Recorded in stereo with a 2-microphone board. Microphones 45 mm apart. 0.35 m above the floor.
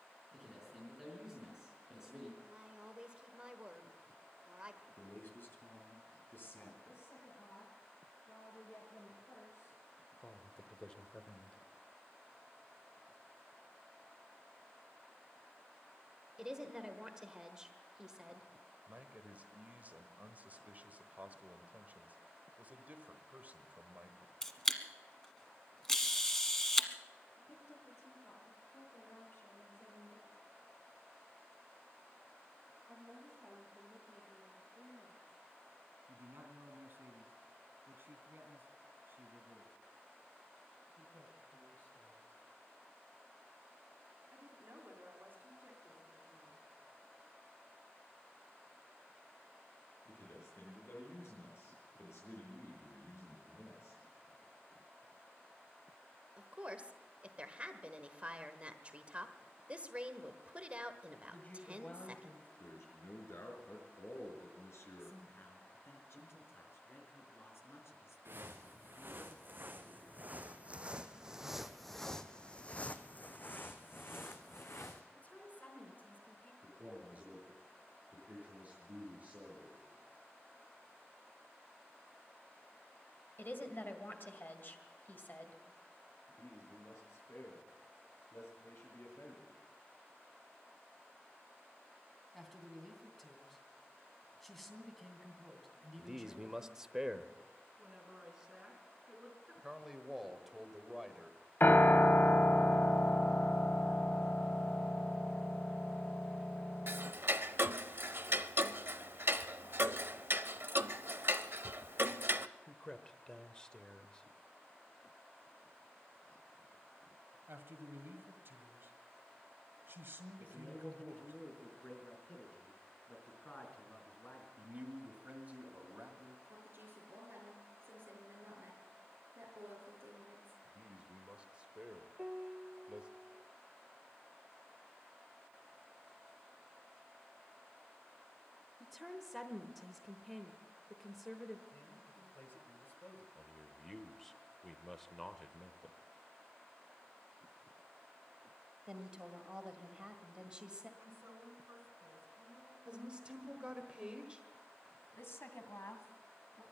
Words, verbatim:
They can ask them that they're using us. But it's really... I always keep my word. Or I... The race was torn. The second. The second half. Why did you have them first? Oh, the provisional government. It isn't that I want to hedge, he said. Mike at his ease and unsuspicious of hostile intentions was a different person from Michael. You do not know Mercedes. What she threatens, she will do. I didn't know whether I was conflicted or not. You could ask them that they're using us, but it's really you who are using us. Of course, if there had been any fire in that treetop, this rain would put it out in about ten seconds. There's no doubt at all that Monsieur... Somehow, that gentle touch, Redcoat lost much of his spirit. The problem is that the patroness really celebrate. It isn't that I want to hedge, he said. Please, we must spare, lest they should be offended. After the relief of tears, she soon became composed. And even These we must spare. Whenever I sat, it would... Carly Wall told the writer. He crept downstairs. After the relief of tears, she soon became composed. With great rapidity, but the pride came up his wagon. He knew the frenzy of a rapid. What the juice of watermelon, some cinnamon and nutmeg. That boiled fifteen minutes. These we must spare. Lest... He turned suddenly to his companion, the conservative man who could place at your disposal. On your views, we must not admit them. Then he told her all that had happened, and she said, "Has Miss Temple got a page?" This second laugh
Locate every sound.
0.3 s a man speaking: 10° right (ahead or behind), 5.5 m
2.4 s a woman speaking: 25° right (ahead or behind), 1.2 m
5.0 s a man speaking: 50° left (ahead or behind), 3.5 m
6.8 s a woman speaking: 70° left (ahead or behind), 6 m
10.2 s a man speaking: 20° left (ahead or behind), 1.2 m
16.4 s a woman speaking: 15° right (ahead or behind), 1.3 m
18.9 s a man speaking: 40° right (ahead or behind), 1.2 m
24.4 s a camera shutter: 10° left (ahead or behind), 1.1 m
27.4 s a woman speaking: 75° left (ahead or behind), 5.5 m
32.9 s a woman speaking: 15° left (ahead or behind), 8 m
36.1 s a man speaking: 55° right (ahead or behind), 2.5 m
41.0 s a man speaking: 50° left (ahead or behind), 6 m
44.3 s a woman speaking: 60° right (ahead or behind), 2.5 m
50.0 s a man speaking: 70° left (ahead or behind), 5.5 m
56.4 s a woman speaking: 30° right (ahead or behind), 1.1 m
61.3 s a woman speaking: 35° left (ahead or behind), 1.7 m
62.6 s a man speaking: 75° left (ahead or behind), 4.5 m
65.0 s a man speaking: 65° left (ahead or behind), 4.5 m
68.2 s footsteps: 60° right (ahead or behind), 2 m; by 75.0 s 65° left (ahead or behind), 1.9 m
75.1 s a woman speaking: 35° left (ahead or behind), 3.5 m
76.6 s a man speaking: 30° right (ahead or behind), 7 m
83.4 s a woman speaking: 50° left (ahead or behind), 2 m
86.3 s a man speaking: 80° left, 6.5 m
92.3 s a man speaking: 5° left (ahead or behind), 2.5 m
96.0 s a man speaking: 15° right (ahead or behind), 0.9 m
97.8 s a woman speaking: 5° right (ahead or behind), 4 m
99.6 s a man speaking: 5° right (ahead or behind), 1.4 m
101.6 s a piano: 55° left (ahead or behind), 0.7 m
106.9 s ticking: 60° right (ahead or behind), 0.5 m
112.7 s a man speaking: 15° left (ahead or behind), 0.9 m
117.5 s a man speaking: 60° right (ahead or behind), 1.7 m
120.4 s a man speaking: 35° left (ahead or behind), 3 m
124.6 s a man speaking: 35° right (ahead or behind), 2 m
126.5 s a woman speaking: 50° right (ahead or behind), 5.5 m
130.6 s a man speaking: 25° right (ahead or behind), 1.0 m
132.2 s a piano: 25° right (ahead or behind), 0.8 m
138.8 s a woman speaking: centre (ahead or behind), 0.9 m
141.7 s a man speaking: 45° left (ahead or behind), 1.8 m
143.3 s a man speaking: 5° left (ahead or behind), 0.8 m
148.9 s a woman speaking: 20° right (ahead or behind), 1.9 m
151.0 s a woman speaking: 65° right (ahead or behind), 3.5 m
152.8 s a woman speaking: 25° right (ahead or behind), 1.5 m
155.2 s a woman speaking: 65° left (ahead or behind), 2.0 m